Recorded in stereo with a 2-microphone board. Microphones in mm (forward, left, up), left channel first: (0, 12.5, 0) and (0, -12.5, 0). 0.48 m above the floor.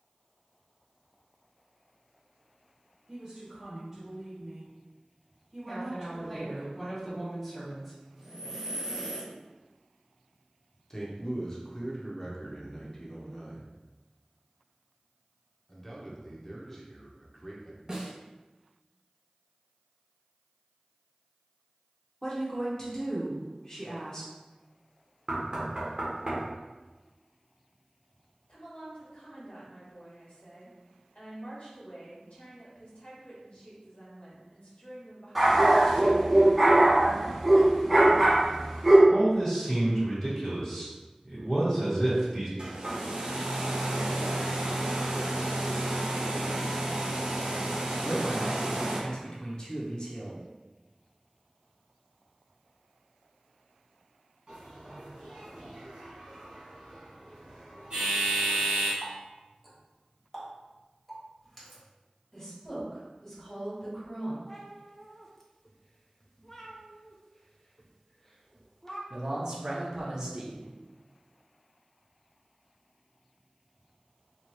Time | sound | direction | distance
3.1 | a woman speaking | 25° right (ahead or behind) | 1.5 m
5.7 | a woman speaking | 15° right (ahead or behind) | 1.8 m
8.2 | breathing | 25° right (ahead or behind) | 1.5 m
10.9 | a man speaking | 20° left (ahead or behind) | 0.8 m
15.7 | a man speaking | 10° left (ahead or behind) | 0.8 m
17.9 | a snare drum | 30° right (ahead or behind) | 1.2 m
22.2 | a woman speaking | 25° left (ahead or behind) | 0.9 m
25.3 | knocking | 35° right (ahead or behind) | 1.1 m
28.5 | a woman speaking | 55° left (ahead or behind) | 1.7 m
35.4 | a dog barking | 5° right (ahead or behind) | 1.1 m
39.1 | a man speaking | 25° left (ahead or behind) | 1.4 m
42.6 | a hair dryer | 45° right (ahead or behind) | 0.9 m
48.0 | a man speaking | 35° left (ahead or behind) | 0.8 m
54.5 | a bell | 40° right (ahead or behind) | 1.9 m
59.0 | a running tap | centre (ahead or behind) | 1.3 m
62.3 | a woman speaking | 15° left (ahead or behind) | 1.8 m
64.5 | a cat meowing | 15° left (ahead or behind) | 0.6 m
69.1 | a man speaking | 35° right (ahead or behind) | 0.8 m